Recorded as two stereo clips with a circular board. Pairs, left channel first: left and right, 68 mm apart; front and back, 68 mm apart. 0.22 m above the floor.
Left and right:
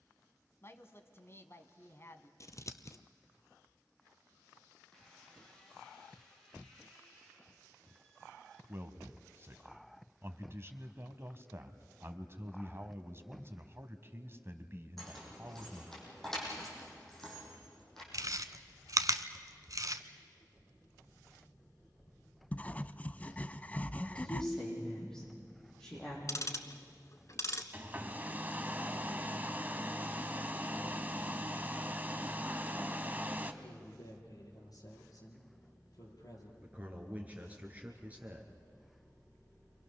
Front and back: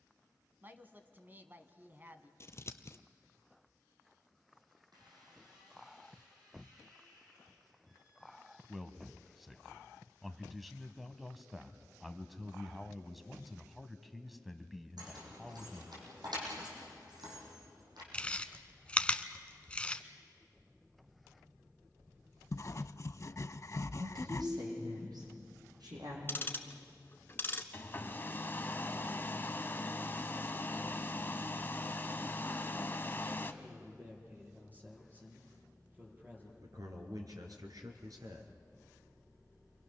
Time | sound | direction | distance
0.6 | a woman speaking | 130° left | 1.4 m
2.4 | scissors | 50° left | 0.9 m
4.9 | a squeak | 170° left | 6 m
8.7 | a man speaking | 90° right | 1.3 m
15.0 | keys jangling | 175° left | 7 m
18.1 | chewing | 70° right | 0.9 m
22.5 | writing | 25° left | 0.5 m
24.0 | a woman speaking | 170° left | 8 m
26.3 | ticking | 55° left | 1.3 m
27.7 | a hair dryer | 40° right | 1.1 m
33.6 | a man speaking | 115° left | 6 m
36.6 | a man speaking | 155° right | 3 m